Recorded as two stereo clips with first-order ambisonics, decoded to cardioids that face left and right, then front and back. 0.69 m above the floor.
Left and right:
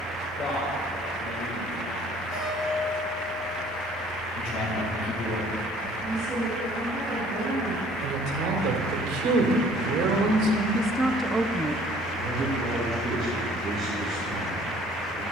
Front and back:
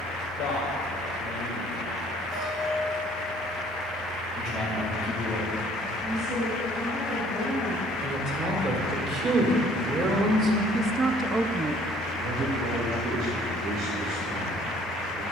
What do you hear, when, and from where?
0.3 s a man speaking: 45° left, 2.5 m; by 2.2 s 70° left, 2.5 m
2.3 s a guitar: 115° left, 3 m
4.3 s a man speaking: 95° left, 4.5 m
6.0 s a woman speaking: 130° right, 3 m
8.0 s a man speaking: 130° right, 1.9 m
10.7 s a woman speaking: straight behind, 0.5 m
12.1 s a man speaking: 170° left, 4 m